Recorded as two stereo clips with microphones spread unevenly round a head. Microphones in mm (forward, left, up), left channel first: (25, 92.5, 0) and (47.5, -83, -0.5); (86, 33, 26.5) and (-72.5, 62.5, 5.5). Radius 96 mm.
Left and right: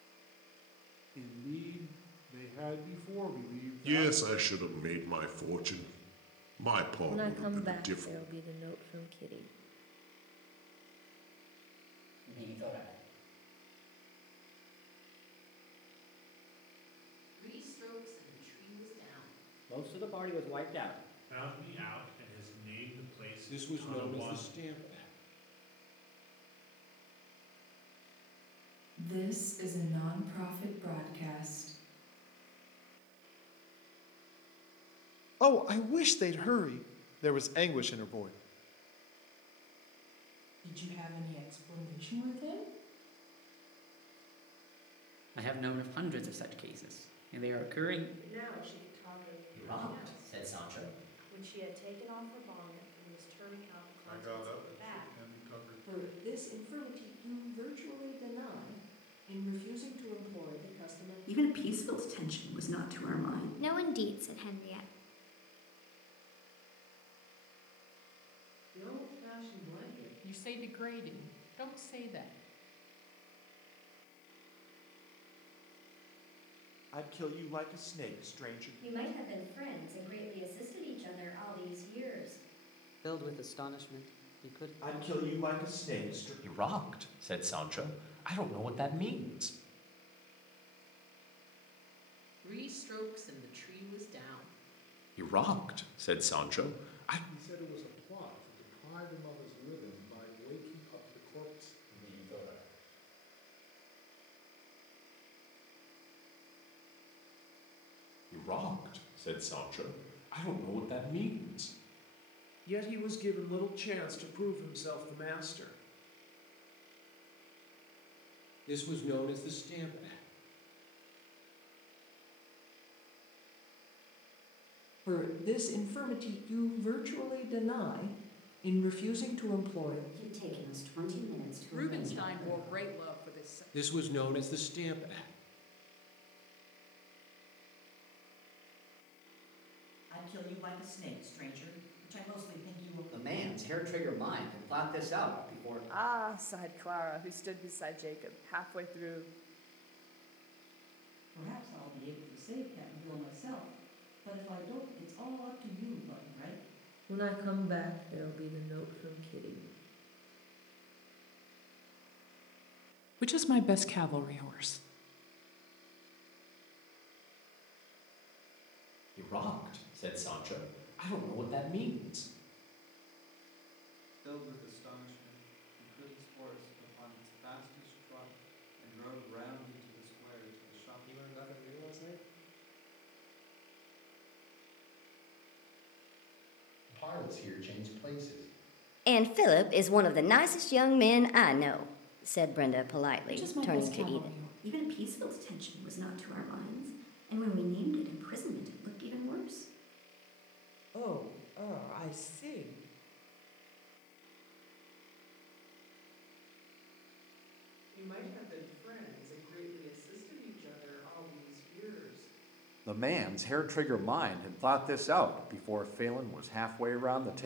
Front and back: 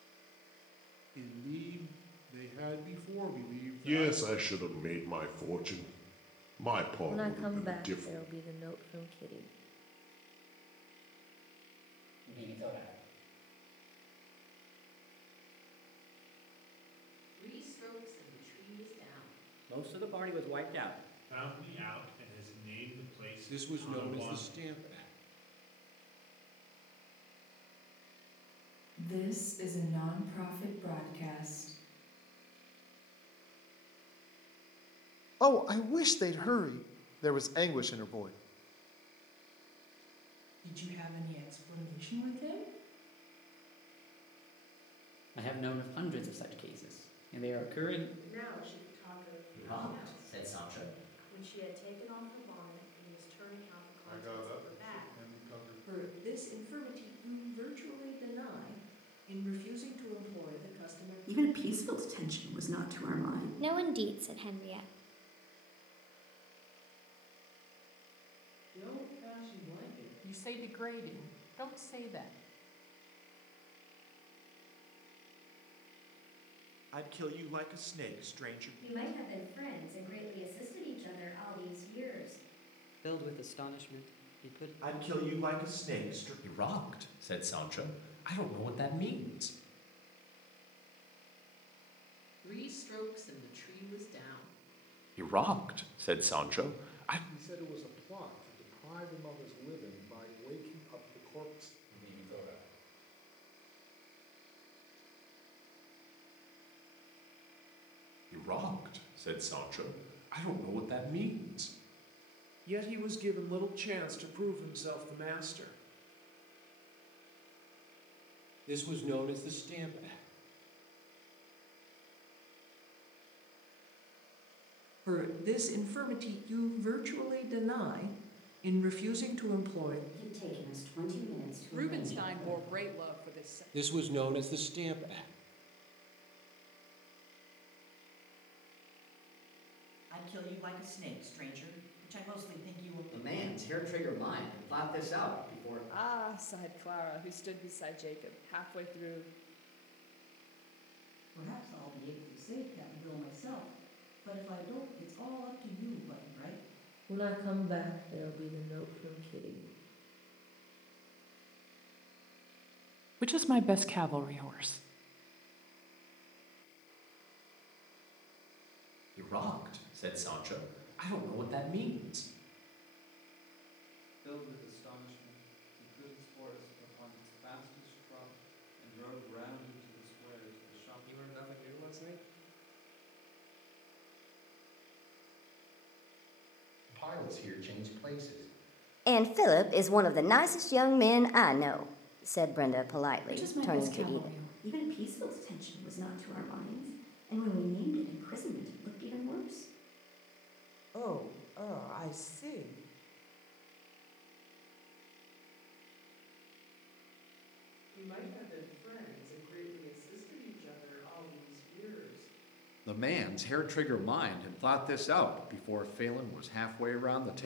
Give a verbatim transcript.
Indeed, they had before believed. Yes, I should have made my fortune. My part would have been back, different. When I come back, there'll be the note from Kitty. Three strokes and the tree was down. Most of the party was wiped out. Found me out and has named the place. This was known as the Stamp Act. This is a non-profit broadcast. Oh, I wish they'd hurry. There was anguish in her voice. Did you have any explanation with him? I have known of hundreds of such cases, and they are occurring. Now she could talk to her. Ah, said Sancho. When she had taken off her bonnet and was turning out the contents of her bag. For this infirmity you virtually deny in refusing to employ the customary. Even peaceful detention was not to our mind. No, indeed, said Henriette. Don't fashion blanket. You say degrading. Don't say that. I'd kill you like a snake, stranger. You might have been friends and greatly assisted each other all these years. Filled with astonishment, he put... I'd kill you like a snake, stranger. You're rocked, said Sancho. I don't know what that means. Three strokes and the tree was down. He rocked, said Sancho. I... He said it was a plot to deprive him of his living by waking up the corpse. He rocked, said Sancho. I don't know what that means. Yet he was given little chance to prove himself the master. This was known as the Stamp Act. For this infirmity you virtually deny in refusing to employ. You've taken us twenty minutes to Rubinstein bore great love for this. This was known as the Stamp Act. I'd kill you like a snake, stranger, which I mostly think you will. The man's hair-trigger mind had thought this out before. Ah, sighed Clara, who stood beside Jacob, halfway through. Perhaps I'll be able to save Captain Bill myself, but if I don't, it's all up to you, Button, right? When I come back, there'll be the note from Kitty. Which is my best cavalry horse? He rocked, said Sancho. I don't know what that means. Filled with astonishment, he put his horse upon its fastest trot and drove round into the square to the shop. You learned nothing new last night? The pilots here changed places. And Philip is one of the nicest young men I know, said Brenda politely, turning to Eden. Even Peaceville's tension was not to our minds, and when we named it imprisonment, it looked even worse. Oh, oh, I see. We might have been friends and greatly assisted each other all these years. The man's hair-trigger mind had thought this out before Phelan was halfway around the table.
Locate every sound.
1.1 s a man speaking: 160° right, 1.2 m
3.8 s a man speaking: 105° right, 0.7 m
7.1 s a woman speaking: 95° right, 0.6 m
12.3 s a man speaking: 130° right, 3 m
17.4 s a woman speaking: 90° right, 5 m
19.7 s a man speaking: 165° left, 1.2 m
21.3 s a man speaking: 130° right, 2.5 m
23.5 s a man speaking: 155° left, 1.2 m
29.0 s a woman speaking: 70° right, 5.5 m
35.4 s a man speaking: 50° left, 0.5 m
40.6 s a woman speaking: 145° right, 1.6 m
45.4 s a man speaking: 65° right, 1.0 m
48.2 s a woman speaking: 45° right, 4.5 m
49.5 s a man speaking: 50° right, 5 m
51.3 s a woman speaking: 45° right, 2.5 m
54.1 s a man speaking: 115° right, 2 m
55.9 s a woman speaking: 145° right, 2 m
61.3 s a woman speaking: 100° left, 2.5 m
63.6 s a woman speaking: 115° left, 0.9 m
68.7 s a woman speaking: 105° right, 3.5 m
70.2 s a woman speaking: 60° left, 1.2 m
76.9 s a man speaking: 170° left, 1.0 m
78.8 s a woman speaking: 50° right, 4.5 m
83.0 s a man speaking: 30° left, 0.9 m
84.8 s a man speaking: 170° left, 2 m
86.4 s a man speaking: straight ahead, 1.2 m
92.4 s a woman speaking: 55° right, 1.7 m
95.2 s a man speaking: 90° left, 0.8 m
97.3 s a man speaking: 80° left, 1.3 m
101.9 s a man speaking: 155° right, 3 m
108.3 s a man speaking: 160° left, 1.6 m
112.7 s a woman speaking: 140° left, 1.3 m
118.7 s a man speaking: 130° left, 1.8 m
125.1 s a woman speaking: 165° left, 1.3 m
130.1 s a woman speaking: 100° right, 4 m
131.7 s a woman speaking: 135° left, 1.0 m
133.7 s a man speaking: 115° left, 0.9 m
140.1 s a man speaking: 145° left, 3 m
143.1 s a man speaking: 55° right, 2.5 m
145.9 s a woman speaking: 10° right, 0.6 m
151.3 s a woman speaking: 35° right, 2.5 m
157.1 s a woman speaking: 125° right, 0.9 m
163.2 s a woman speaking: 85° left, 0.6 m
169.2 s a man speaking: 160° left, 2 m
174.2 s a man speaking: 70° right, 3 m
181.1 s a man speaking: 160° left, 1.8 m
186.9 s a man speaking: 155° left, 3 m
189.1 s a woman speaking: 60° left, 0.5 m
193.3 s a woman speaking: 145° right, 1.2 m
194.6 s a woman speaking: 85° right, 1.7 m
200.9 s a woman speaking: 55° left, 1.1 m
207.9 s a woman speaking: 85° right, 6.5 m
212.9 s a man speaking: 5° right, 0.8 m